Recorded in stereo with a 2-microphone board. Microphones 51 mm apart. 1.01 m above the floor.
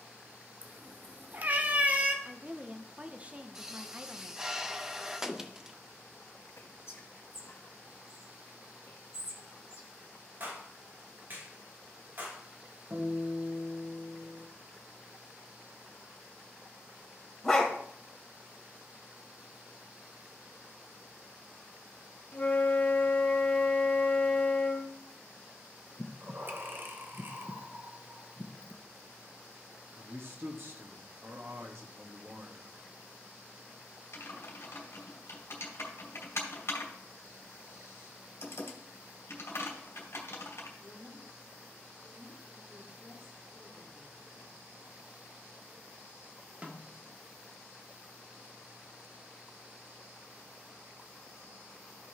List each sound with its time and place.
0.6 s a cat meowing: 45° right (ahead or behind), 0.7 m; by 2.1 s 25° right (ahead or behind), 1.0 m
2.2 s a woman speaking: 25° right (ahead or behind), 0.7 m
3.5 s a pop: 10° right (ahead or behind), 0.6 m
6.6 s whispering: 75° left (ahead or behind), 1.5 m
10.4 s a clap: 50° right (ahead or behind), 5 m
12.9 s a guitar: 80° right, 3 m
17.4 s a dog barking: 5° left (ahead or behind), 2.5 m
22.3 s a flute: 30° left (ahead or behind), 0.9 m
26.0 s breathing: 45° right (ahead or behind), 0.9 m
30.0 s a man speaking: 55° right (ahead or behind), 1.5 m
34.1 s typing on a keyboard: 60° left (ahead or behind), 2.5 m
40.8 s a woman speaking: 65° right (ahead or behind), 3.5 m
46.6 s a snare drum: 25° right (ahead or behind), 1.1 m